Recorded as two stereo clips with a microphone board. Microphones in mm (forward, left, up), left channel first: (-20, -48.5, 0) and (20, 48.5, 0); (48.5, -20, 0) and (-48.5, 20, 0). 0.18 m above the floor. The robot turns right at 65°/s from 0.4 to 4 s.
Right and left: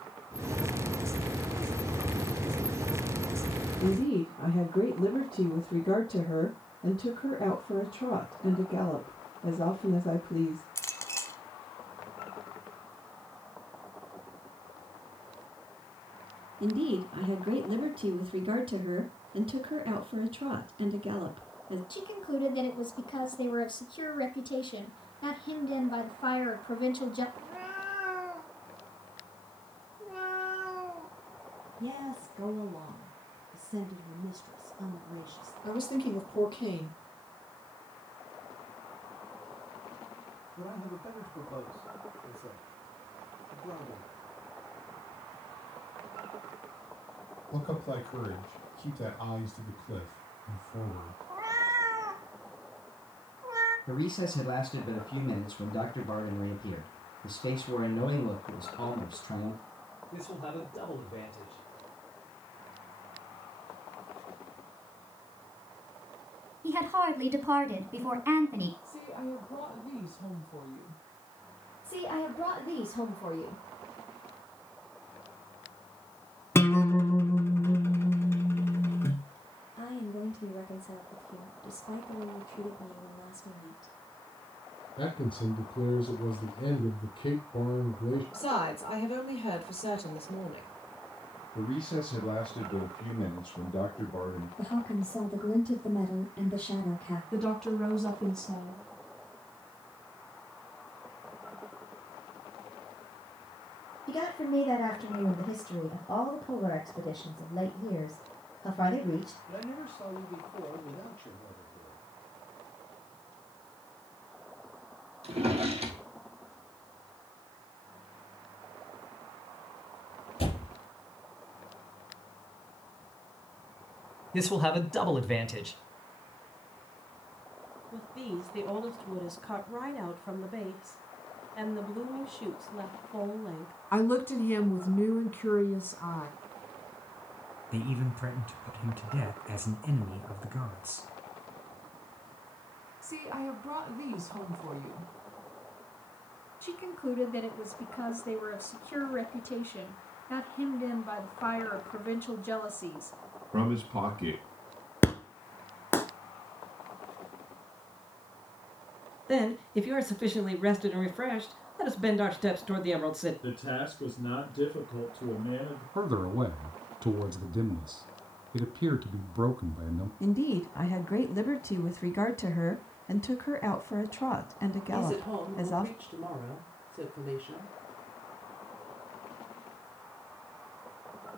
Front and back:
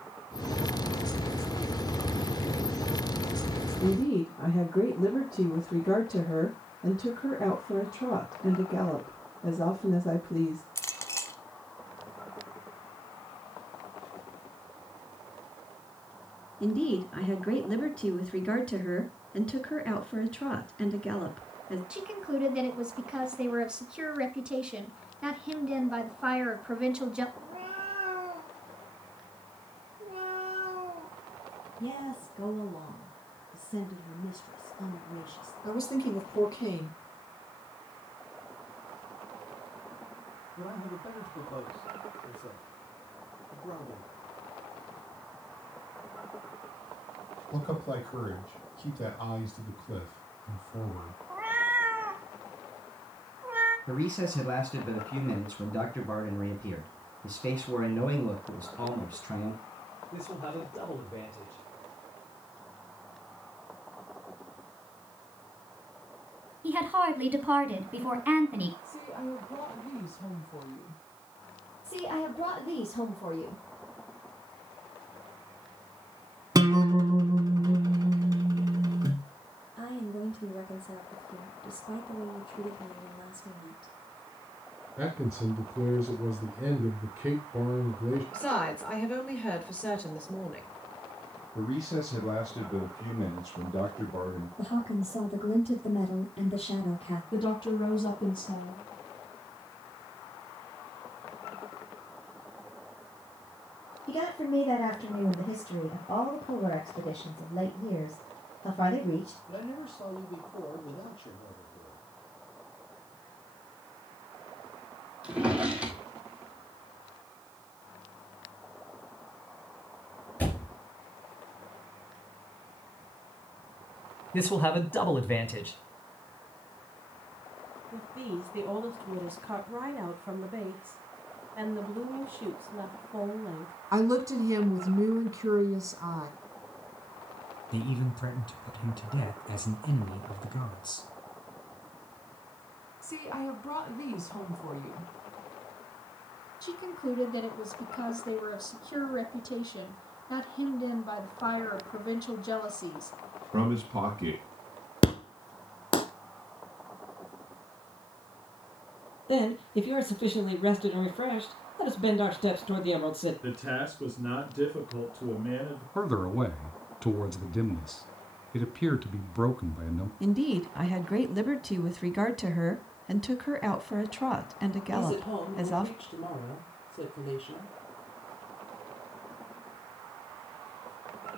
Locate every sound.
3.8 s a woman speaking: 85° right, 5.5 m; by 10.6 s 70° right, 5.5 m
10.8 s a clink: 65° right, 0.8 m
16.6 s a woman speaking: 55° left, 2.5 m
21.9 s a woman speaking: 125° right, 1.6 m
27.4 s a cat meowing: 145° left, 1.7 m
31.8 s a woman speaking: 25° left, 2.5 m
35.6 s a woman speaking: 70° right, 3.5 m
40.6 s a man speaking: 60° right, 5 m
47.5 s a man speaking: 70° right, 7 m
51.3 s a cat meowing: 100° left, 0.7 m
53.9 s a man speaking: 90° right, 1.8 m
60.1 s a man speaking: 90° right, 5 m
66.6 s a woman speaking: 105° left, 1.5 m
68.8 s a woman speaking: 90° right, 6 m
71.8 s a woman speaking: 60° right, 4.5 m
76.5 s a guitar: 170° right, 1.2 m
79.8 s a woman speaking: 65° right, 6.5 m
85.0 s a man speaking: 120° right, 2.5 m
88.3 s a woman speaking: 100° right, 3.5 m
91.5 s a man speaking: 70° right, 4.5 m
94.6 s a woman speaking: 50° right, 4 m
97.3 s a woman speaking: 30° right, 1.8 m
104.1 s a woman speaking: 65° right, 3 m
109.5 s a man speaking: 55° right, 4.5 m
115.2 s a drawer: 80° left, 1.9 m
120.4 s a door slam: 95° right, 3 m
124.3 s a man speaking: 30° right, 1.7 m
127.9 s a woman speaking: 150° left, 1.5 m
133.9 s a woman speaking: 170° right, 1.2 m
137.7 s a man speaking: 5° left, 2 m
143.0 s a woman speaking: 25° left, 2 m
146.6 s a woman speaking: 50° right, 1.5 m
153.5 s a man speaking: 115° left, 1.8 m
155.0 s an explosion: 45° right, 0.7 m
159.3 s a man speaking: 20° right, 2.5 m
163.4 s a man speaking: 115° right, 2.5 m
165.9 s a man speaking: 65° left, 1.3 m
170.2 s a woman speaking: 115° right, 1.0 m
174.9 s a woman speaking: 10° right, 3 m